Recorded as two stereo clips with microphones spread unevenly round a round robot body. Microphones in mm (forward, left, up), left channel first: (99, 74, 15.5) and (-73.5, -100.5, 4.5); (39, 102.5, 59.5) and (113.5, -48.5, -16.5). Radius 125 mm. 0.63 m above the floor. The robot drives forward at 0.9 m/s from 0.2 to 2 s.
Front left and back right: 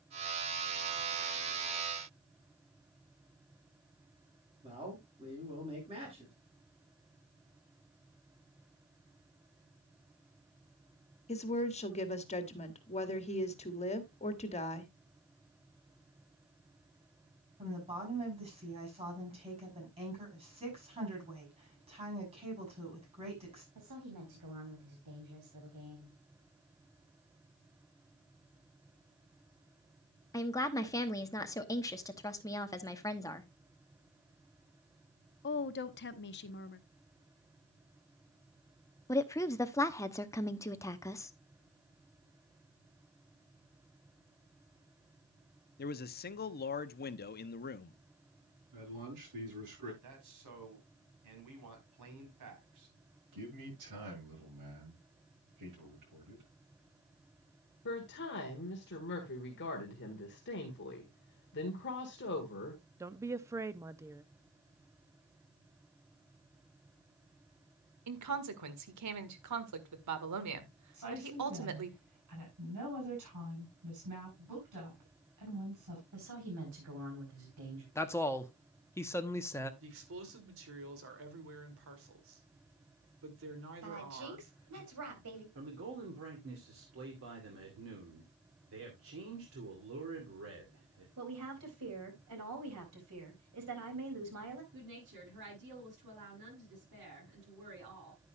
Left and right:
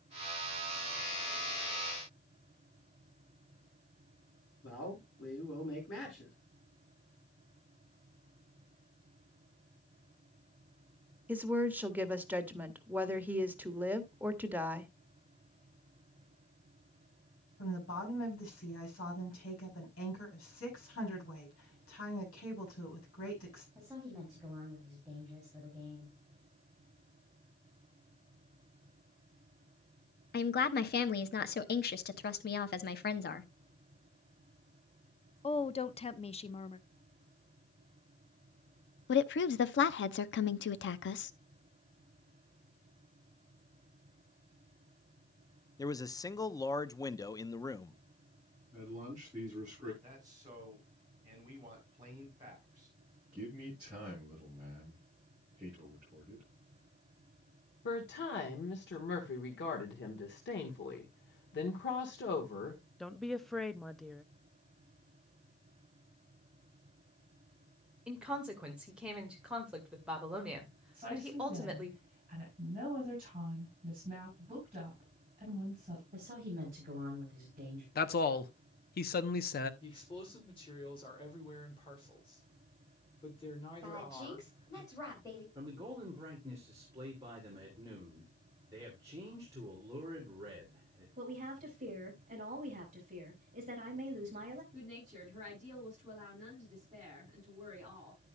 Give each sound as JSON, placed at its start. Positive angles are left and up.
{"t": 4.6, "sound": "a man speaking", "azimuth_deg": 155, "distance_m": 7.0}
{"t": 11.3, "sound": "a woman speaking", "azimuth_deg": -15, "distance_m": 1.4}
{"t": 17.6, "sound": "a woman speaking", "azimuth_deg": 160, "distance_m": 6.0}
{"t": 23.8, "sound": "a woman speaking", "azimuth_deg": -150, "distance_m": 3.0}
{"t": 30.3, "sound": "a woman speaking", "azimuth_deg": 115, "distance_m": 1.0}
{"t": 35.4, "sound": "a woman speaking", "azimuth_deg": 45, "distance_m": 0.9}
{"t": 39.1, "sound": "a woman speaking", "azimuth_deg": 120, "distance_m": 0.7}
{"t": 45.8, "sound": "a man speaking", "azimuth_deg": 25, "distance_m": 0.7}
{"t": 48.7, "sound": "a man speaking", "azimuth_deg": -145, "distance_m": 9.0}
{"t": 50.0, "sound": "a man speaking", "azimuth_deg": -135, "distance_m": 4.0}
{"t": 53.3, "sound": "a man speaking", "azimuth_deg": -145, "distance_m": 8.0}
{"t": 57.9, "sound": "a woman speaking", "azimuth_deg": 95, "distance_m": 1.6}
{"t": 63.0, "sound": "a woman speaking", "azimuth_deg": -80, "distance_m": 0.5}
{"t": 68.1, "sound": "a woman speaking", "azimuth_deg": -140, "distance_m": 1.7}
{"t": 70.9, "sound": "a woman speaking", "azimuth_deg": -130, "distance_m": 7.0}
{"t": 76.1, "sound": "a woman speaking", "azimuth_deg": -115, "distance_m": 4.0}
{"t": 78.0, "sound": "a man speaking", "azimuth_deg": 120, "distance_m": 0.9}
{"t": 79.8, "sound": "a man speaking", "azimuth_deg": -165, "distance_m": 2.5}
{"t": 83.8, "sound": "a woman speaking", "azimuth_deg": -160, "distance_m": 3.0}
{"t": 85.5, "sound": "a man speaking", "azimuth_deg": -115, "distance_m": 2.5}
{"t": 91.2, "sound": "a woman speaking", "azimuth_deg": -115, "distance_m": 4.5}
{"t": 94.7, "sound": "a woman speaking", "azimuth_deg": -145, "distance_m": 8.5}